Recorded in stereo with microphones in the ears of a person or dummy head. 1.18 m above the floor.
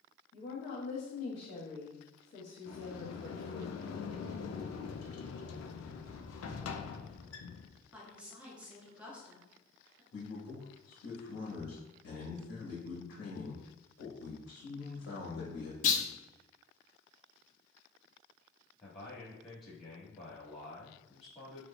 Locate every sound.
0.3 s a woman speaking: 70° left (ahead or behind), 1.8 m
2.7 s a sliding door: 80° left, 0.5 m
7.9 s a woman speaking: 5° right (ahead or behind), 1.1 m
10.1 s a man speaking: 80° left, 1.7 m
15.8 s a clunk: 40° left (ahead or behind), 0.8 m
18.8 s a man speaking: 15° left (ahead or behind), 1.9 m